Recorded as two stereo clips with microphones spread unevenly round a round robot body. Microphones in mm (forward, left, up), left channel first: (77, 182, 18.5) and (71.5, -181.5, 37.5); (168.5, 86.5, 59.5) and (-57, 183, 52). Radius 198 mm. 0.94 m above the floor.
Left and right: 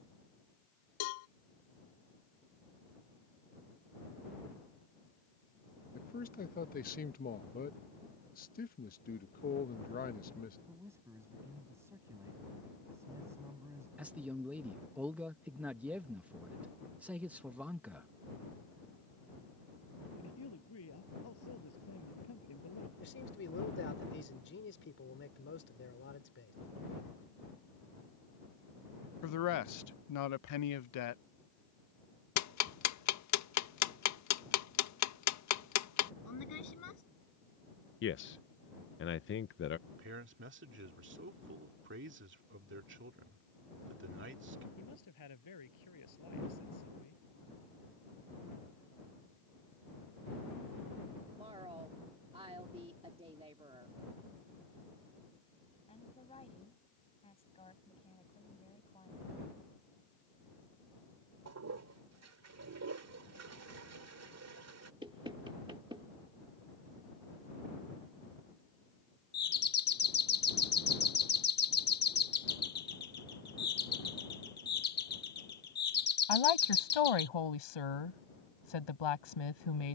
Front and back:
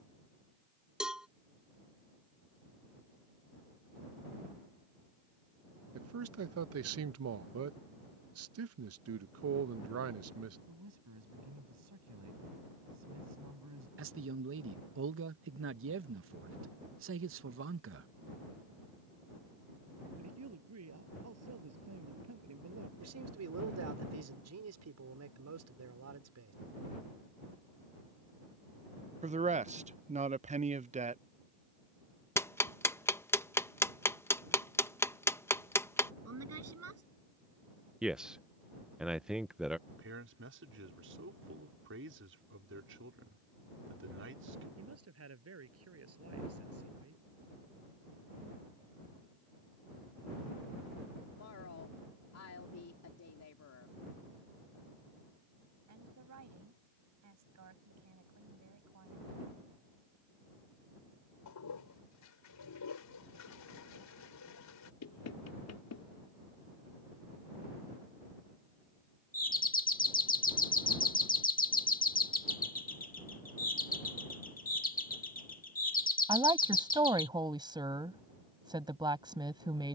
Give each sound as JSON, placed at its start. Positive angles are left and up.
{"t": 1.0, "sound": "a cowbell", "azimuth_deg": 70}
{"t": 6.0, "sound": "a man speaking", "azimuth_deg": 155}
{"t": 10.7, "sound": "a man speaking", "azimuth_deg": -175}
{"t": 14.0, "sound": "a man speaking", "azimuth_deg": 180}
{"t": 20.2, "sound": "a man speaking", "azimuth_deg": 145}
{"t": 23.0, "sound": "a man speaking", "azimuth_deg": 150}
{"t": 29.2, "sound": "a man speaking", "azimuth_deg": 100}
{"t": 32.4, "sound": "ticking", "azimuth_deg": 55}
{"t": 36.2, "sound": "a woman speaking", "azimuth_deg": 140}
{"t": 38.0, "sound": "a man speaking", "azimuth_deg": 75}
{"t": 39.9, "sound": "a man speaking", "azimuth_deg": -155}
{"t": 44.8, "sound": "a man speaking", "azimuth_deg": 135}
{"t": 51.3, "sound": "a woman speaking", "azimuth_deg": -15}
{"t": 55.9, "sound": "a woman speaking", "azimuth_deg": 165}
{"t": 61.5, "sound": "a toilet flushing", "azimuth_deg": -45}
{"t": 65.0, "sound": "knocking", "azimuth_deg": -15}
{"t": 69.3, "sound": "a doorbell", "azimuth_deg": 30}
{"t": 76.3, "sound": "a woman speaking", "azimuth_deg": 85}